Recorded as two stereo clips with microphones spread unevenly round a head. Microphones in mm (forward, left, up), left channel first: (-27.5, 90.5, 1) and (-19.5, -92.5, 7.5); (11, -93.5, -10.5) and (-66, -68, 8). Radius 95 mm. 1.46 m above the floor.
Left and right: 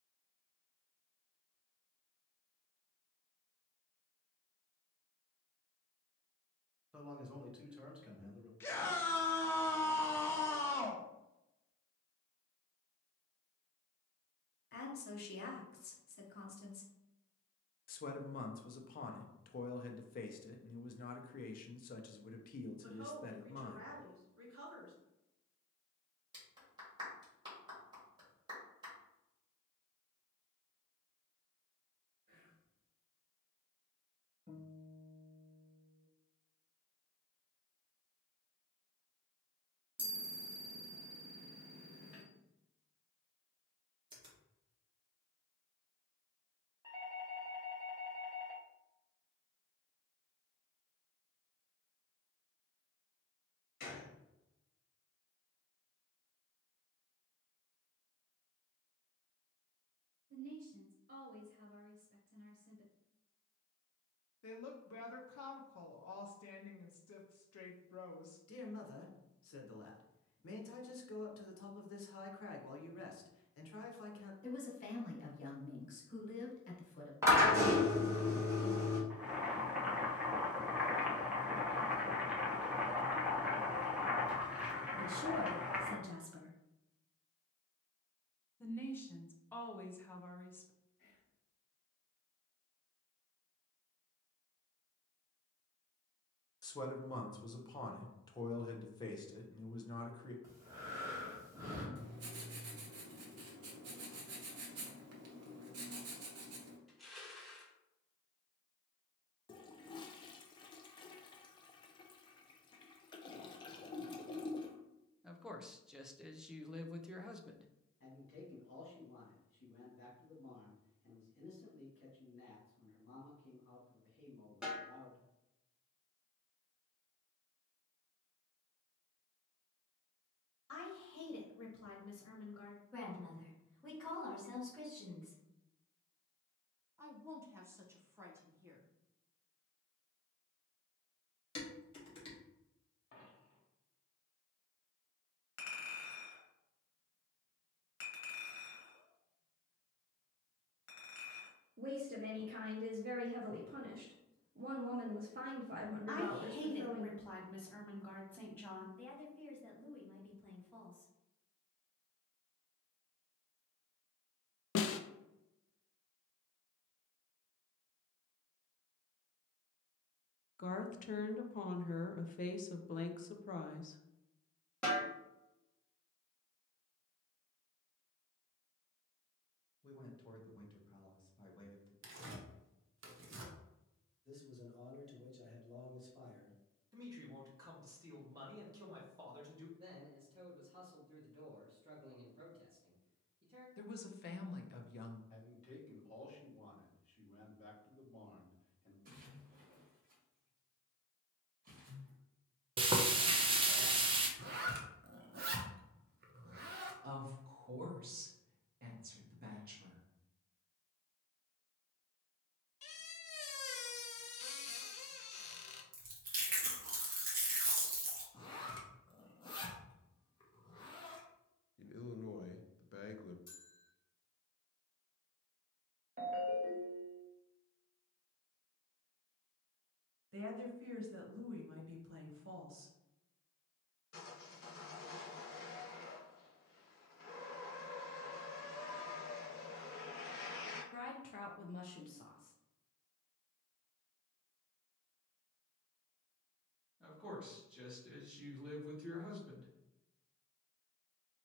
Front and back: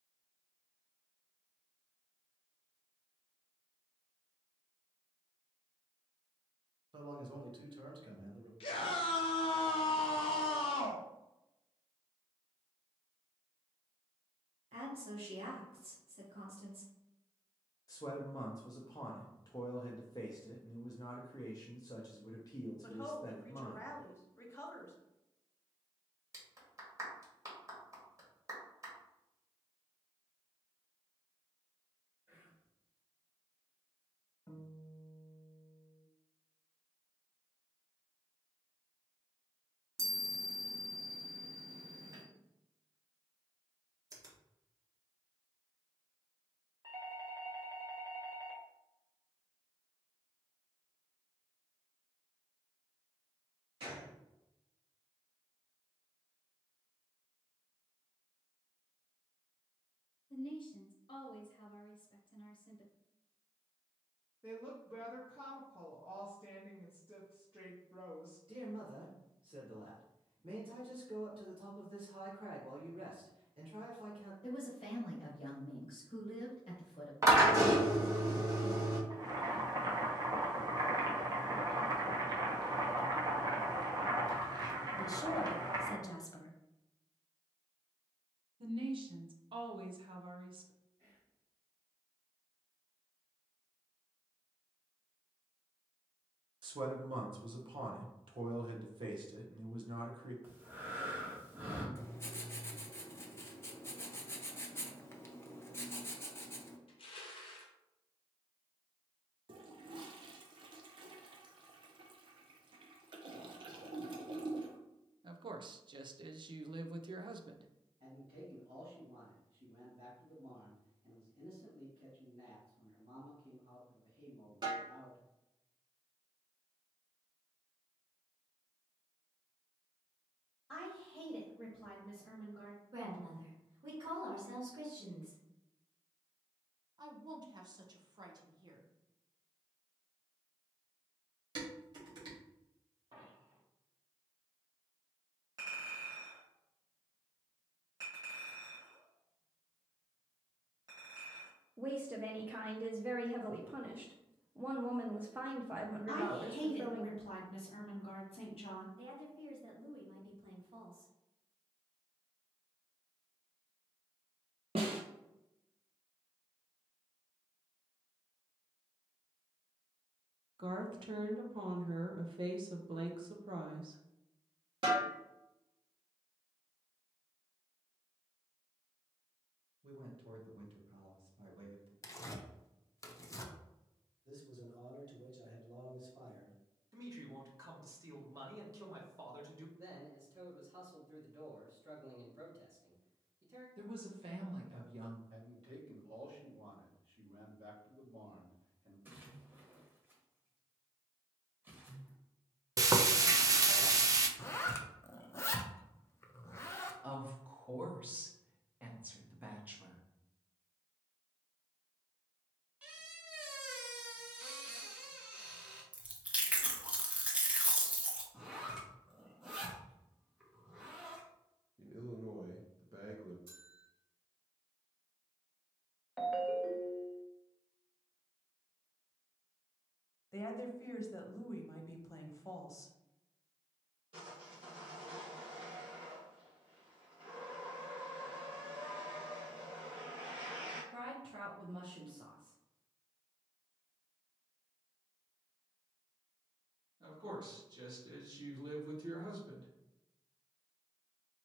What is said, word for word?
So long as only two terms come in, the "And so she acts," said Constance. Sweat of months was upon it, toil had defaced it, and it was not a creation such as would appeal to But the hope, the aesthetic creature mind. rallies, recovers. The nations always have our respect and our sympathy. They look rather comical, all standing in stiff, straight rows. "Dear mother," said the lad, "mayn't I just go up to the top of this high crag while you rest, and try if I can—" There was a family of young minks who lived at the foot of the... "Be sure," said Jasper. "The nations always have our respect." Sweat of months was upon it, toil had defaced it, and it was not a creation. Of course, just as you live with your husband. Having taken all she wanted, she ran back to the barn and was innocently catching gnats when her mama came out of the haymow with a loud... "I hate it," replied Miss Ermengarde. "Grandmother, we call ourselves Christians." "I won't have such a fright in here." Waste of any kind is very heavily punished. One woman was fined five hundred dollars. "I hate it," replied Miss Ermengarde Saint John. They had their fears that Louis might be playing false. Garth turned upon her a face of blank surprise. We went toward the Winter Palace by way of the... This was an honor to which I had long aspired. "Dimitri won't come to steal money and kill my father to do..." Then, as Toad was hustled through the door, struggling and protesting, he turned... There was a family of young... Having taken all she wanted, she ran back to the barn and... "Of course," answered the bachelor. In Illinois, the Bagler... They had their fears that Louis might be playing false. Fried trout with mushroom sauce. Of course, just as you live with your husband.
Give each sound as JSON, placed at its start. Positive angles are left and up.
{"t": 6.9, "sound": "a man speaking", "azimuth_deg": -175, "distance_m": 1.2}
{"t": 8.6, "sound": "a scream", "azimuth_deg": 15, "distance_m": 0.6}
{"t": 14.7, "sound": "a woman speaking", "azimuth_deg": 130, "distance_m": 1.1}
{"t": 17.9, "sound": "a man speaking", "azimuth_deg": 50, "distance_m": 0.5}
{"t": 22.8, "sound": "a woman speaking", "azimuth_deg": -80, "distance_m": 1.3}
{"t": 26.3, "sound": "a clap", "azimuth_deg": -155, "distance_m": 1.8}
{"t": 32.3, "sound": "whispering", "azimuth_deg": -135, "distance_m": 1.5}
{"t": 34.5, "sound": "a guitar", "azimuth_deg": -60, "distance_m": 1.5}
{"t": 40.0, "sound": "a chime", "azimuth_deg": -170, "distance_m": 1.5}
{"t": 44.1, "sound": "a finger snap", "azimuth_deg": -155, "distance_m": 1.4}
{"t": 46.8, "sound": "a doorbell", "azimuth_deg": -160, "distance_m": 1.4}
{"t": 53.8, "sound": "a gunshot", "azimuth_deg": 130, "distance_m": 1.9}
{"t": 60.3, "sound": "a woman speaking", "azimuth_deg": -40, "distance_m": 0.8}
{"t": 64.4, "sound": "a woman speaking", "azimuth_deg": 85, "distance_m": 0.6}
{"t": 68.5, "sound": "a man speaking", "azimuth_deg": 100, "distance_m": 1.0}
{"t": 74.4, "sound": "a woman speaking", "azimuth_deg": 40, "distance_m": 1.1}
{"t": 77.2, "sound": "a drill", "azimuth_deg": -160, "distance_m": 1.4}
{"t": 79.1, "sound": "boiling", "azimuth_deg": -170, "distance_m": 1.0}
{"t": 84.9, "sound": "a woman speaking", "azimuth_deg": -65, "distance_m": 1.0}
{"t": 88.6, "sound": "a woman speaking", "azimuth_deg": 170, "distance_m": 0.7}
{"t": 91.0, "sound": "whispering", "azimuth_deg": 120, "distance_m": 1.6}
{"t": 96.6, "sound": "a man speaking", "azimuth_deg": 160, "distance_m": 0.8}
{"t": 100.4, "sound": "breathing", "azimuth_deg": -155, "distance_m": 1.4}
{"t": 102.0, "sound": "writing", "azimuth_deg": -80, "distance_m": 0.9}
{"t": 106.9, "sound": "crushing", "azimuth_deg": 0, "distance_m": 0.7}
{"t": 109.5, "sound": "a toilet flushing", "azimuth_deg": 160, "distance_m": 0.6}
{"t": 115.2, "sound": "a man speaking", "azimuth_deg": -175, "distance_m": 0.5}
{"t": 118.0, "sound": "a man speaking", "azimuth_deg": 125, "distance_m": 1.9}
{"t": 124.6, "sound": "a snare drum", "azimuth_deg": -175, "distance_m": 1.8}
{"t": 130.7, "sound": "a woman speaking", "azimuth_deg": 75, "distance_m": 1.0}
{"t": 132.9, "sound": "a woman speaking", "azimuth_deg": 180, "distance_m": 2.0}
{"t": 137.0, "sound": "a woman speaking", "azimuth_deg": -165, "distance_m": 1.0}
{"t": 141.6, "sound": "dishes clattering", "azimuth_deg": 155, "distance_m": 1.5}
{"t": 143.1, "sound": "a dropped coin", "azimuth_deg": 130, "distance_m": 1.9}
{"t": 145.6, "sound": "a clink", "azimuth_deg": 105, "distance_m": 1.3}
{"t": 151.8, "sound": "a woman speaking", "azimuth_deg": -125, "distance_m": 0.6}
{"t": 156.1, "sound": "a woman speaking", "azimuth_deg": 10, "distance_m": 1.0}
{"t": 159.0, "sound": "a woman speaking", "azimuth_deg": 175, "distance_m": 1.8}
{"t": 164.8, "sound": "a snare drum", "azimuth_deg": 110, "distance_m": 0.5}
{"t": 170.6, "sound": "a woman speaking", "azimuth_deg": 140, "distance_m": 0.6}
{"t": 174.8, "sound": "a snare drum", "azimuth_deg": 175, "distance_m": 2.0}
{"t": 179.8, "sound": "a man speaking", "azimuth_deg": 160, "distance_m": 1.1}
{"t": 182.0, "sound": "tearing paper", "azimuth_deg": -75, "distance_m": 0.7}
{"t": 184.2, "sound": "a man speaking", "azimuth_deg": -175, "distance_m": 2.0}
{"t": 186.9, "sound": "a man speaking", "azimuth_deg": -160, "distance_m": 1.5}
{"t": 189.8, "sound": "a man speaking", "azimuth_deg": -150, "distance_m": 1.2}
{"t": 193.8, "sound": "a woman speaking", "azimuth_deg": 120, "distance_m": 0.7}
{"t": 195.3, "sound": "a man speaking", "azimuth_deg": 145, "distance_m": 1.5}
{"t": 199.1, "sound": "a splash", "azimuth_deg": -130, "distance_m": 1.5}
{"t": 202.8, "sound": "frying", "azimuth_deg": -145, "distance_m": 0.5}
{"t": 204.4, "sound": "a zipper", "azimuth_deg": -60, "distance_m": 0.6}
{"t": 207.0, "sound": "a woman speaking", "azimuth_deg": -130, "distance_m": 1.1}
{"t": 212.8, "sound": "a squeak", "azimuth_deg": 115, "distance_m": 0.6}
{"t": 215.9, "sound": "chewing", "azimuth_deg": -130, "distance_m": 1.1}
{"t": 218.3, "sound": "a zipper", "azimuth_deg": 125, "distance_m": 0.8}
{"t": 221.8, "sound": "a man speaking", "azimuth_deg": 110, "distance_m": 0.6}
{"t": 223.5, "sound": "a bell", "azimuth_deg": 140, "distance_m": 1.9}
{"t": 226.2, "sound": "a ringtone", "azimuth_deg": -120, "distance_m": 0.9}
{"t": 230.3, "sound": "a woman speaking", "azimuth_deg": -65, "distance_m": 1.0}
{"t": 234.1, "sound": "sawing", "azimuth_deg": 130, "distance_m": 1.4}
{"t": 240.9, "sound": "a woman speaking", "azimuth_deg": 135, "distance_m": 0.6}
{"t": 247.0, "sound": "a man speaking", "azimuth_deg": -170, "distance_m": 2.0}